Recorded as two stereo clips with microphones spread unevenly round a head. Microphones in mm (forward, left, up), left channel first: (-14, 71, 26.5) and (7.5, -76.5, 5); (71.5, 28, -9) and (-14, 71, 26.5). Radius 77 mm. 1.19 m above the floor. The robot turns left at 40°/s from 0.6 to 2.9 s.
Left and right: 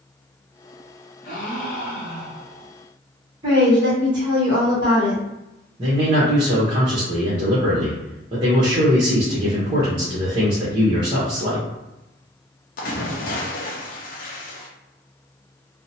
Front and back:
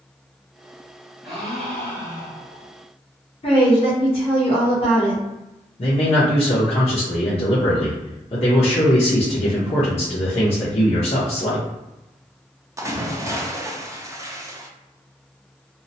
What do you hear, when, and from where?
1.2 s a gasp: 90° left, 1.2 m; by 2.7 s 35° left, 1.2 m
3.4 s a woman speaking: 25° right, 1.0 m
5.8 s a man speaking: 25° right, 0.9 m
12.8 s a splash: 115° left, 0.6 m